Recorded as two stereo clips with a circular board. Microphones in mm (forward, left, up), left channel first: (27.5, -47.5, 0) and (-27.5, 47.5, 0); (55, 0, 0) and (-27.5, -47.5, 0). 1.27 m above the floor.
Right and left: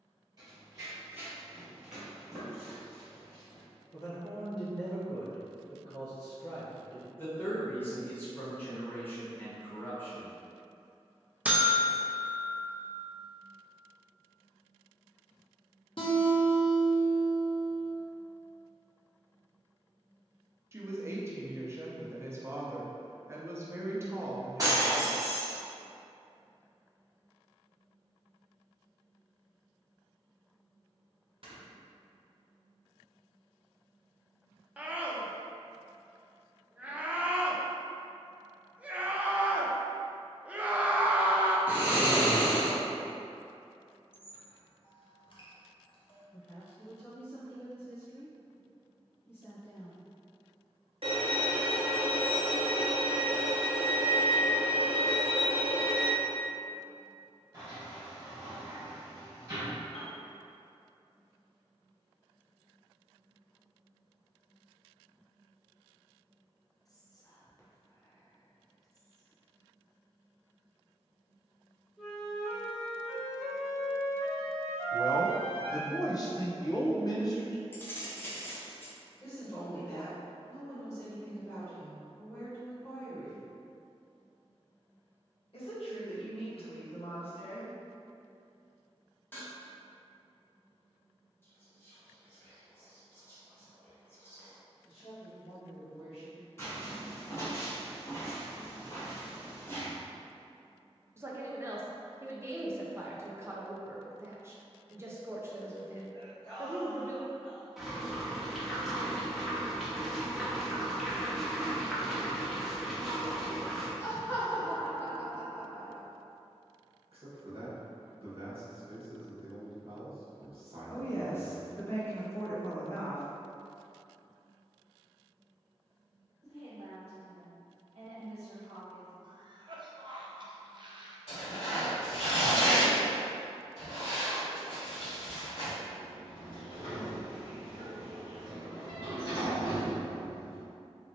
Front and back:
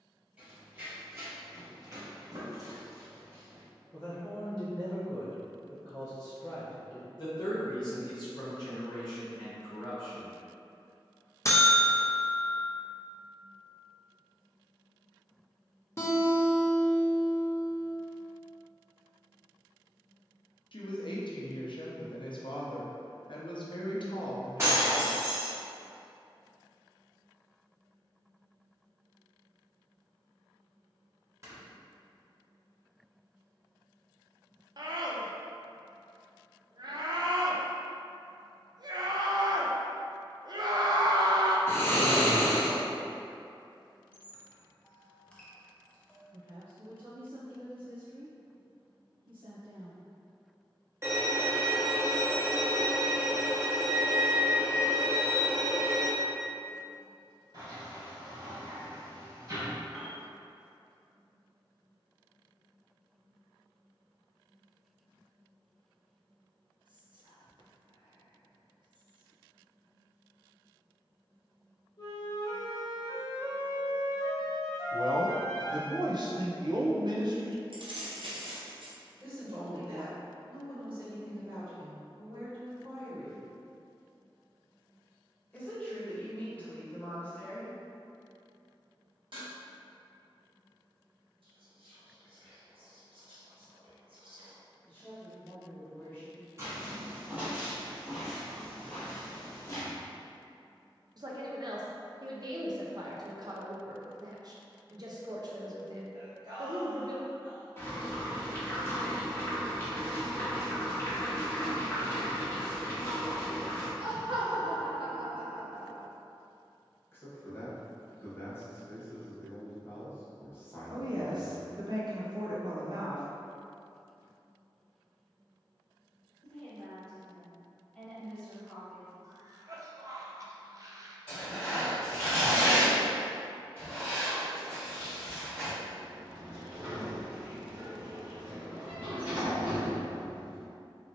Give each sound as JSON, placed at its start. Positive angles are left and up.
{"t": 0.4, "sound": "running footsteps", "azimuth_deg": 145, "distance_m": 1.6}
{"t": 3.9, "sound": "a man speaking", "azimuth_deg": -30, "distance_m": 1.1}
{"t": 7.2, "sound": "a man speaking", "azimuth_deg": 10, "distance_m": 0.9}
{"t": 11.4, "sound": "a buzzer", "azimuth_deg": 50, "distance_m": 0.5}
{"t": 16.0, "sound": "a guitar", "azimuth_deg": -30, "distance_m": 0.6}
{"t": 20.7, "sound": "a woman speaking", "azimuth_deg": 55, "distance_m": 0.6}
{"t": 24.6, "sound": "breaking glass", "azimuth_deg": 160, "distance_m": 1.0}
{"t": 31.4, "sound": "snoring", "azimuth_deg": 155, "distance_m": 0.8}
{"t": 34.8, "sound": "a scream", "azimuth_deg": -165, "distance_m": 0.5}
{"t": 41.7, "sound": "snoring", "azimuth_deg": 60, "distance_m": 0.6}
{"t": 44.1, "sound": "a squeak", "azimuth_deg": -45, "distance_m": 0.6}
{"t": 46.3, "sound": "a woman speaking", "azimuth_deg": -130, "distance_m": 0.6}
{"t": 51.0, "sound": "a violin", "azimuth_deg": 150, "distance_m": 0.7}
{"t": 57.5, "sound": "a sliding door", "azimuth_deg": 175, "distance_m": 1.8}
{"t": 59.9, "sound": "a piano", "azimuth_deg": -60, "distance_m": 0.9}
{"t": 66.8, "sound": "whispering", "azimuth_deg": -115, "distance_m": 0.7}
{"t": 72.0, "sound": "a flute", "azimuth_deg": 35, "distance_m": 0.9}
{"t": 74.9, "sound": "a man speaking", "azimuth_deg": -115, "distance_m": 0.7}
{"t": 77.7, "sound": "keys jangling", "azimuth_deg": -130, "distance_m": 0.7}
{"t": 79.2, "sound": "a woman speaking", "azimuth_deg": -125, "distance_m": 1.8}
{"t": 85.5, "sound": "a woman speaking", "azimuth_deg": -40, "distance_m": 1.1}
{"t": 89.3, "sound": "dishes clattering", "azimuth_deg": -130, "distance_m": 1.0}
{"t": 91.4, "sound": "whispering", "azimuth_deg": -130, "distance_m": 1.2}
{"t": 94.9, "sound": "a woman speaking", "azimuth_deg": -40, "distance_m": 1.4}
{"t": 96.6, "sound": "footsteps", "azimuth_deg": -115, "distance_m": 1.6}
{"t": 101.2, "sound": "a woman speaking", "azimuth_deg": 180, "distance_m": 0.6}
{"t": 106.1, "sound": "singing", "azimuth_deg": -120, "distance_m": 1.9}
{"t": 107.8, "sound": "boiling", "azimuth_deg": 35, "distance_m": 0.8}
{"t": 114.0, "sound": "laughter", "azimuth_deg": -130, "distance_m": 0.6}
{"t": 117.1, "sound": "a man speaking", "azimuth_deg": 95, "distance_m": 1.0}
{"t": 120.9, "sound": "a woman speaking", "azimuth_deg": -125, "distance_m": 0.8}
{"t": 126.4, "sound": "a woman speaking", "azimuth_deg": 115, "distance_m": 0.9}
{"t": 129.2, "sound": "a cough", "azimuth_deg": 160, "distance_m": 0.6}
{"t": 131.3, "sound": "tearing paper", "azimuth_deg": -45, "distance_m": 1.7}
{"t": 135.9, "sound": "a sliding door", "azimuth_deg": -85, "distance_m": 1.3}